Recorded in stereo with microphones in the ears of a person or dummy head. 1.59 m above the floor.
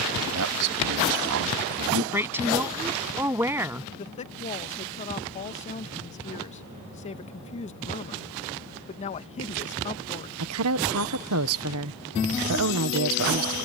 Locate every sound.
0.3 s a man speaking: 75° right (ahead or behind)
2.1 s a woman speaking: 10° right (ahead or behind)
4.0 s a woman speaking: 30° left (ahead or behind)
10.4 s a woman speaking: 75° right (ahead or behind)